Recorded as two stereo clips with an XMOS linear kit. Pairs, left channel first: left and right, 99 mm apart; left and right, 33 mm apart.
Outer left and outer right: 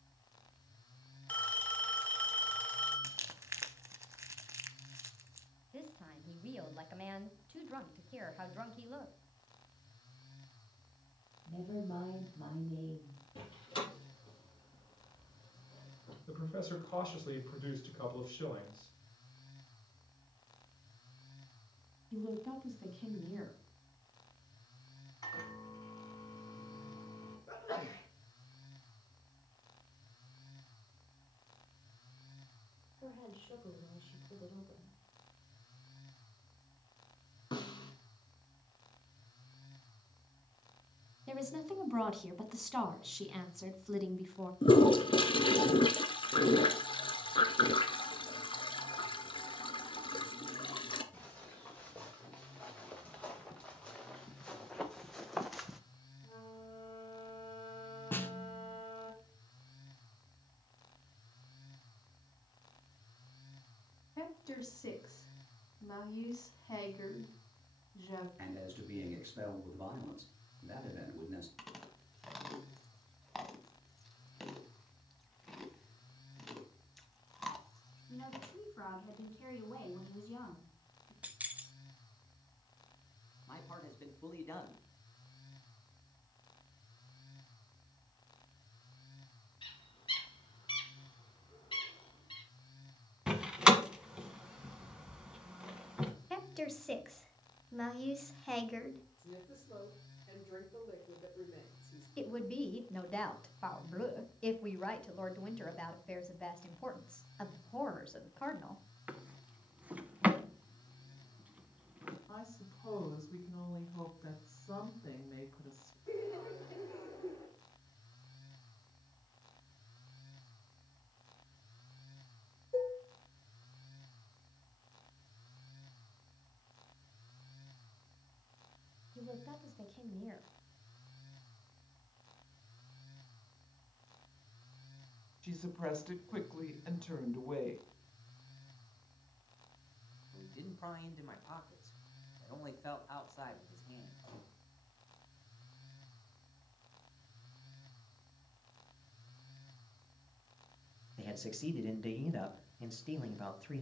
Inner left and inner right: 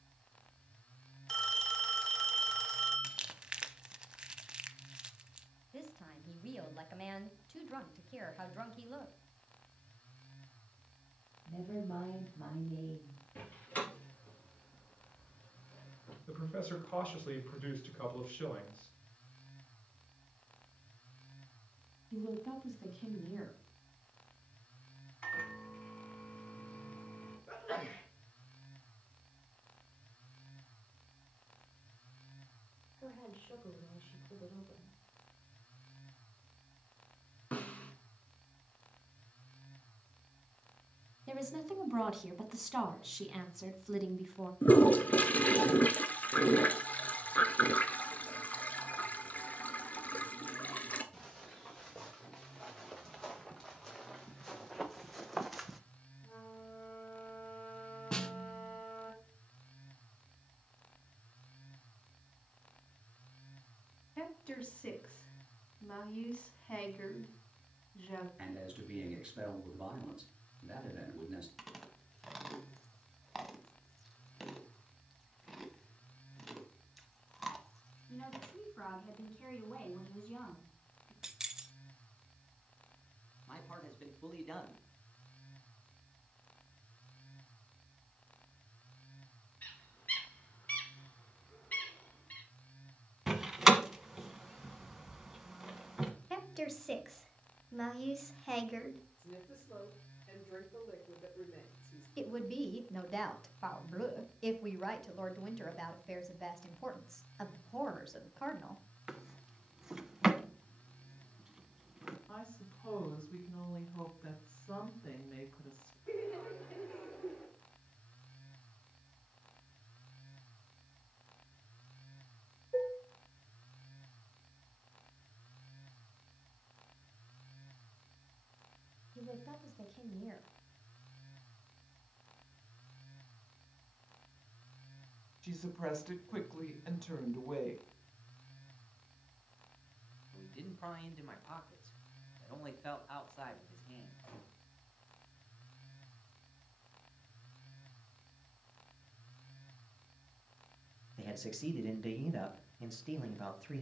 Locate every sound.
1.3 s a phone ringing: 15° left (ahead or behind), 1.2 m
3.0 s crumpling: 30° right (ahead or behind), 0.5 m
5.7 s a woman speaking: 15° right (ahead or behind), 0.9 m
11.5 s a woman speaking: 45° left (ahead or behind), 3 m
13.3 s a door slam: 55° left (ahead or behind), 3 m
16.3 s a man speaking: 45° left (ahead or behind), 3.5 m
22.1 s a woman speaking: centre (ahead or behind), 2 m
25.2 s a microwave: 40° left (ahead or behind), 1.8 m
27.5 s a sneeze: 35° left (ahead or behind), 2.5 m
33.0 s a woman speaking: 50° left (ahead or behind), 3 m
37.5 s a snare drum: 50° left (ahead or behind), 1.0 m
41.3 s a woman speaking: centre (ahead or behind), 1.6 m
44.6 s a toilet flushing: 55° left (ahead or behind), 0.7 m
51.1 s footsteps: 15° left (ahead or behind), 3 m; by 55.8 s 5° right (ahead or behind), 0.7 m
56.2 s a flute: 55° left (ahead or behind), 2.5 m
58.1 s a snare drum: 20° left (ahead or behind), 0.5 m
64.2 s a woman speaking: 40° left (ahead or behind), 1.6 m
68.4 s a man speaking: 25° right (ahead or behind), 3 m
71.6 s chewing: centre (ahead or behind), 1.0 m
78.1 s a woman speaking: 25° left (ahead or behind), 2.0 m
81.2 s keys jangling: 15° right (ahead or behind), 0.7 m
83.5 s a man speaking: 25° left (ahead or behind), 1.8 m
89.6 s a bird: 55° left (ahead or behind), 2.5 m
93.3 s a door slam: 10° right (ahead or behind), 1.2 m
96.3 s a woman speaking: centre (ahead or behind), 1.0 m
99.2 s a woman speaking: 25° left (ahead or behind), 3.5 m
102.2 s a woman speaking: 10° left (ahead or behind), 1.1 m
109.1 s a drawer: 15° right (ahead or behind), 0.7 m
112.3 s a woman speaking: 35° left (ahead or behind), 2.5 m
116.1 s laughter: 30° left (ahead or behind), 1.5 m
122.7 s dishes clattering: 70° left (ahead or behind), 2.5 m
129.2 s a woman speaking: centre (ahead or behind), 1.0 m
135.4 s a woman speaking: 10° left (ahead or behind), 1.4 m
140.3 s a man speaking: 30° left (ahead or behind), 1.2 m
144.2 s a gunshot: 45° left (ahead or behind), 1.9 m
151.2 s a man speaking: 5° left (ahead or behind), 1.0 m